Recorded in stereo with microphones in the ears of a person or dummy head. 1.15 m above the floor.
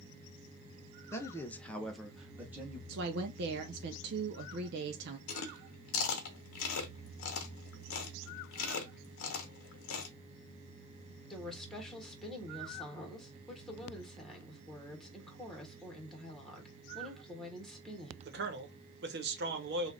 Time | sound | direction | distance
1.1 | a man speaking | 20° left (ahead or behind) | 0.7 m
2.9 | a woman speaking | 55° right (ahead or behind) | 0.6 m
5.3 | chewing | 70° left (ahead or behind) | 1.0 m
11.3 | a woman speaking | 5° left (ahead or behind) | 1.3 m
18.2 | a man speaking | 50° right (ahead or behind) | 1.1 m